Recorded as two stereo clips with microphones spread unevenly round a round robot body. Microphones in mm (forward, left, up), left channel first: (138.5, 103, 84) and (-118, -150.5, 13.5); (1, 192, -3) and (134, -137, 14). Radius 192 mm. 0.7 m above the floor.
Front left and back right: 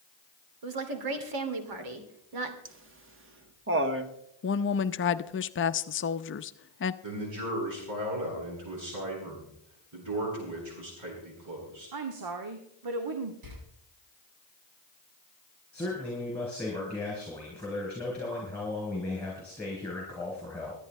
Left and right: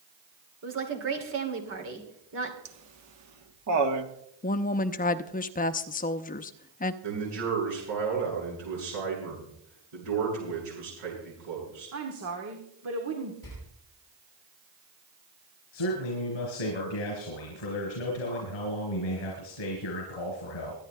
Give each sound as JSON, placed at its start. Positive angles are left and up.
{"t": 0.6, "sound": "a woman speaking", "azimuth_deg": -125, "distance_m": 2.5}
{"t": 2.6, "sound": "laughter", "azimuth_deg": -105, "distance_m": 1.5}
{"t": 4.4, "sound": "a woman speaking", "azimuth_deg": 90, "distance_m": 0.6}
{"t": 7.0, "sound": "a man speaking", "azimuth_deg": -100, "distance_m": 9.0}
{"t": 11.9, "sound": "a woman speaking", "azimuth_deg": -125, "distance_m": 1.5}
{"t": 13.4, "sound": "a door slam", "azimuth_deg": -165, "distance_m": 8.0}
{"t": 15.7, "sound": "a man speaking", "azimuth_deg": 135, "distance_m": 4.0}